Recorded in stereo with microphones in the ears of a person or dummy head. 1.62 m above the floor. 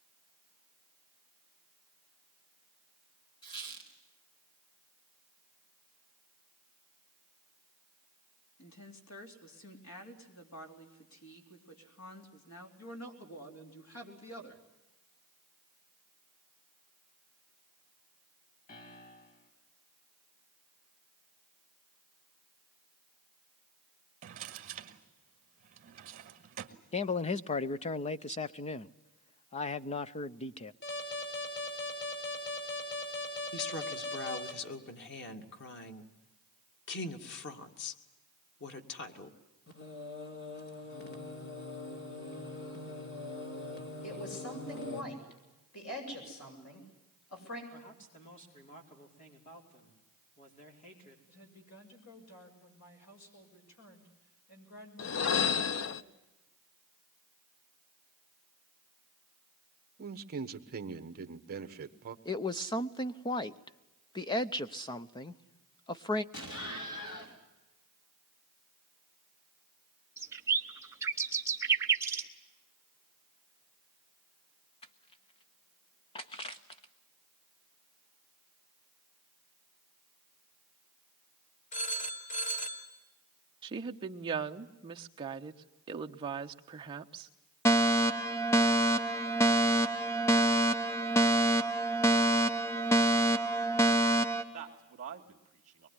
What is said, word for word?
Intense thirst was soon added to the bodily fatigue with which Hans was now... You are not the one, and you haven't the other. Campbell and his party returned late this afternoon. I have not heard detail. He struck his brow with his open hand, crying, "King of France, what a title." It was something white, the edge of something, a fragrance. Perhaps the most remarkable thing about them was their hatred. It had begun to grow dark when my household returned, and grandmother... Coonskin's opinion didn't benefit Puck. It was something white, the edge of something, a frame. She had been young, misguided, ill-advised, perhaps.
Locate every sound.
3.4 s a squeak: 20° left (ahead or behind), 3 m
8.6 s a woman speaking: 80° left, 3.5 m
12.8 s a man speaking: 80° left, 4 m
18.7 s a piano: 45° left (ahead or behind), 3.5 m
24.2 s a drawer: 45° right (ahead or behind), 1.6 m
26.9 s a man speaking: 35° left (ahead or behind), 0.6 m
30.8 s an alarm: 65° left (ahead or behind), 6 m
33.5 s a woman speaking: 60° left (ahead or behind), 2 m
39.7 s singing: 60° left (ahead or behind), 2.5 m
44.0 s a woman speaking: 90° left, 8 m
47.7 s a man speaking: 35° left (ahead or behind), 5 m
51.3 s a woman speaking: 80° left, 6.5 m
55.0 s a whoosh: 75° left (ahead or behind), 0.6 m
60.0 s a man speaking: 50° right (ahead or behind), 1.3 m
62.2 s a woman speaking: 20° left (ahead or behind), 0.8 m
66.3 s an explosion: 70° left (ahead or behind), 3.5 m
70.2 s a bird: 20° right (ahead or behind), 1.0 m
74.8 s crushing: 25° left (ahead or behind), 1.1 m
81.7 s a phone ringing: 35° left (ahead or behind), 1.9 m
83.6 s a woman speaking: 30° right (ahead or behind), 0.9 m
87.7 s a fire alarm: 10° left (ahead or behind), 0.8 m
94.5 s a man speaking: 45° right (ahead or behind), 2.5 m